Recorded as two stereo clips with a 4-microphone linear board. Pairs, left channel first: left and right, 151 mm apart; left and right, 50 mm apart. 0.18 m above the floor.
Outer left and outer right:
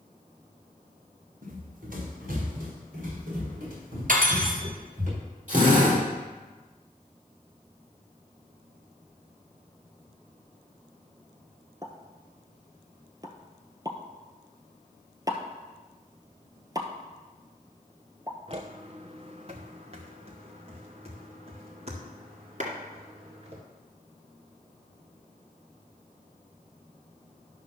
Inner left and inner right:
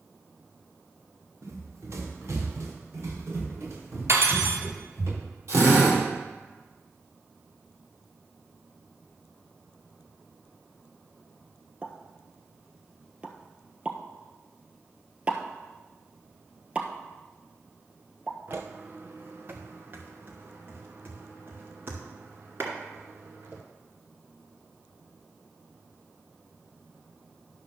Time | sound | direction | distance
1.4 | running footsteps | 60° right (ahead or behind) | 3.5 m
4.1 | cutlery clinking | 65° right (ahead or behind) | 2.0 m
5.5 | a drill | 55° right (ahead or behind) | 4.5 m
11.8 | a pop | 25° right (ahead or behind) | 1.3 m
18.5 | footsteps | 40° right (ahead or behind) | 1.2 m
22.6 | a clap | 55° right (ahead or behind) | 2 m